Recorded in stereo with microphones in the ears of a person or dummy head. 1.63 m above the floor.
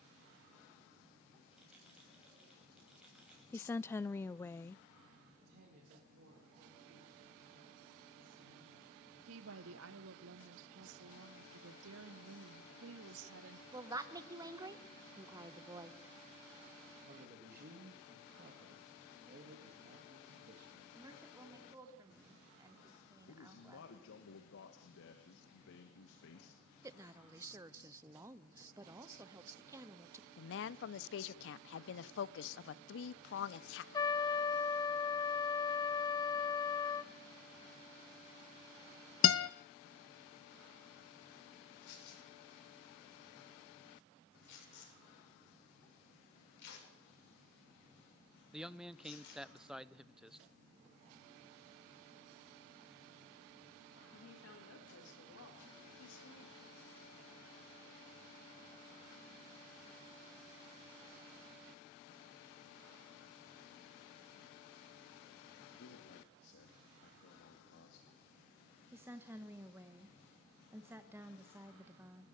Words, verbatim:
He sent Henry away. He by the Isle of Lemnos passed along with a daring woman clearly saddened. Will that make you angry? Inquired the boy. The merchant woman told for me, and he soon outlasted. It is not a jumble of rots and ashes conveying whose face. It not only serves as lungs, but also helps the animal to... The man from the Spacer camp had been the focus of a three-prong attack. The young man came and sat beside the hypnotist. He found no place to walk. He swooned. Do it right, he said, after a long pause. He sent Henry away and sat down beside the divan.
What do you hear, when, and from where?
1.5 s a bell: centre (ahead or behind), 7.5 m
3.5 s a woman speaking: 15° left (ahead or behind), 0.5 m
5.4 s a woman speaking: 50° right (ahead or behind), 5 m
9.3 s a woman speaking: 80° right, 1.4 m
13.7 s a woman speaking: 25° right (ahead or behind), 1.6 m
17.1 s a man speaking: 50° right (ahead or behind), 3.5 m
20.9 s a woman speaking: 15° right (ahead or behind), 3.5 m
23.3 s a man speaking: 70° left (ahead or behind), 2 m
26.8 s a woman speaking: 20° right (ahead or behind), 0.9 m
30.4 s a woman speaking: 70° left (ahead or behind), 0.9 m
33.9 s a trumpet: 20° left (ahead or behind), 0.8 m
39.2 s a guitar: 70° left (ahead or behind), 0.7 m
41.9 s tearing paper: 65° left (ahead or behind), 7.5 m
48.5 s a man speaking: 5° right (ahead or behind), 0.7 m
54.1 s a woman speaking: 80° left, 6 m
65.7 s a man speaking: 65° left (ahead or behind), 2.5 m
68.9 s a woman speaking: 10° right (ahead or behind), 1.3 m